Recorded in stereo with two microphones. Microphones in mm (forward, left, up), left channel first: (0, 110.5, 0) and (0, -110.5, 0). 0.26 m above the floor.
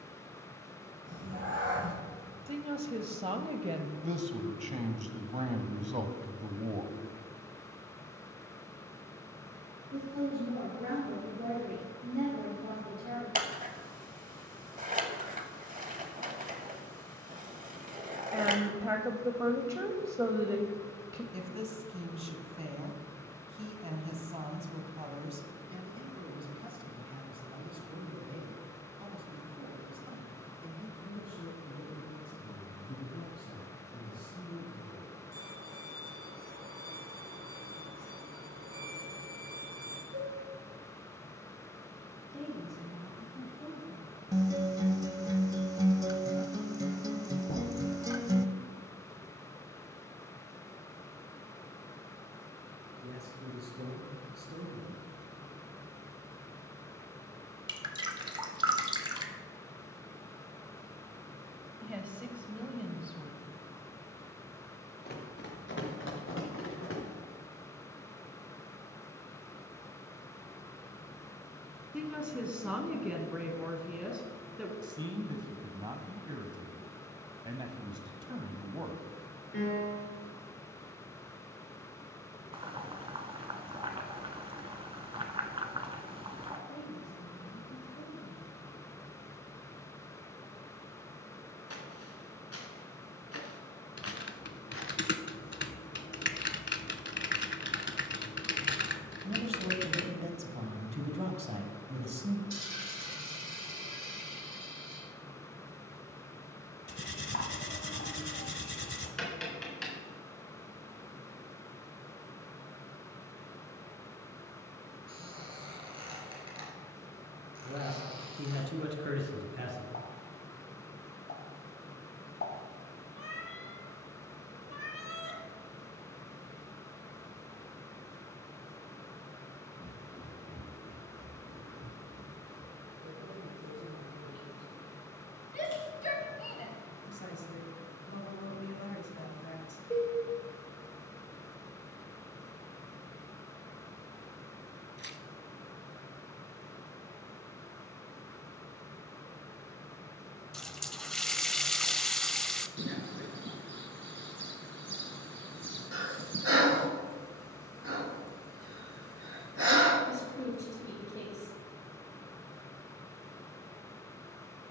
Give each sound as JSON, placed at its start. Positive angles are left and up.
{"t": 1.1, "sound": "a cat meowing", "side_deg": -55, "distance_m": 3.5}
{"t": 2.5, "sound": "a woman speaking", "side_deg": -25, "distance_m": 1.0}
{"t": 4.0, "sound": "a man speaking", "side_deg": -30, "distance_m": 1.2}
{"t": 9.9, "sound": "a woman speaking", "side_deg": -45, "distance_m": 4.5}
{"t": 13.3, "sound": "scissors", "side_deg": -35, "distance_m": 1.3}
{"t": 18.3, "sound": "a woman speaking", "side_deg": -15, "distance_m": 1.1}
{"t": 21.3, "sound": "a woman speaking", "side_deg": -25, "distance_m": 1.9}
{"t": 25.7, "sound": "a man speaking", "side_deg": -25, "distance_m": 2.5}
{"t": 31.0, "sound": "a man speaking", "side_deg": 40, "distance_m": 4.0}
{"t": 35.3, "sound": "a violin", "side_deg": -45, "distance_m": 4.5}
{"t": 40.1, "sound": "a cowbell", "side_deg": -75, "distance_m": 4.5}
{"t": 42.3, "sound": "a woman speaking", "side_deg": 0, "distance_m": 1.8}
{"t": 44.3, "sound": "a guitar", "side_deg": -15, "distance_m": 0.7}
{"t": 47.5, "sound": "knocking", "side_deg": 75, "distance_m": 4.5}
{"t": 53.0, "sound": "a man speaking", "side_deg": -45, "distance_m": 3.5}
{"t": 57.7, "sound": "dripping", "side_deg": -20, "distance_m": 1.2}
{"t": 61.8, "sound": "a woman speaking", "side_deg": -5, "distance_m": 1.5}
{"t": 65.0, "sound": "running footsteps", "side_deg": 40, "distance_m": 3.0}
{"t": 71.9, "sound": "a woman speaking", "side_deg": -5, "distance_m": 2.0}
{"t": 74.8, "sound": "a man speaking", "side_deg": -20, "distance_m": 1.3}
{"t": 79.5, "sound": "a piano", "side_deg": 55, "distance_m": 4.5}
{"t": 82.5, "sound": "boiling", "side_deg": -25, "distance_m": 1.2}
{"t": 86.7, "sound": "a woman speaking", "side_deg": 50, "distance_m": 2.0}
{"t": 91.7, "sound": "footsteps", "side_deg": 85, "distance_m": 3.5}
{"t": 94.0, "sound": "typing on a keyboard", "side_deg": 50, "distance_m": 0.7}
{"t": 99.2, "sound": "a man speaking", "side_deg": -30, "distance_m": 1.9}
{"t": 102.5, "sound": "a dropped coin", "side_deg": 55, "distance_m": 6.0}
{"t": 106.9, "sound": "cutlery clinking", "side_deg": 50, "distance_m": 1.2}
{"t": 109.2, "sound": "tapping", "side_deg": 5, "distance_m": 4.0}
{"t": 115.1, "sound": "a squeak", "side_deg": -20, "distance_m": 3.5}
{"t": 117.6, "sound": "a man speaking", "side_deg": -50, "distance_m": 2.5}
{"t": 119.9, "sound": "a pop", "side_deg": 60, "distance_m": 1.1}
{"t": 123.2, "sound": "a cat meowing", "side_deg": 70, "distance_m": 1.5}
{"t": 129.8, "sound": "footsteps", "side_deg": -5, "distance_m": 4.0}
{"t": 133.0, "sound": "keys jangling", "side_deg": -50, "distance_m": 5.5}
{"t": 135.5, "sound": "a shout", "side_deg": 35, "distance_m": 2.0}
{"t": 137.1, "sound": "a woman speaking", "side_deg": 50, "distance_m": 2.0}
{"t": 139.9, "sound": "a cowbell", "side_deg": 10, "distance_m": 5.0}
{"t": 145.0, "sound": "tearing paper", "side_deg": -50, "distance_m": 0.8}
{"t": 150.5, "sound": "a running tap", "side_deg": 5, "distance_m": 0.6}
{"t": 152.8, "sound": "a bird", "side_deg": -55, "distance_m": 1.2}
{"t": 155.9, "sound": "breathing", "side_deg": -80, "distance_m": 2.5}
{"t": 160.1, "sound": "a woman speaking", "side_deg": 15, "distance_m": 4.5}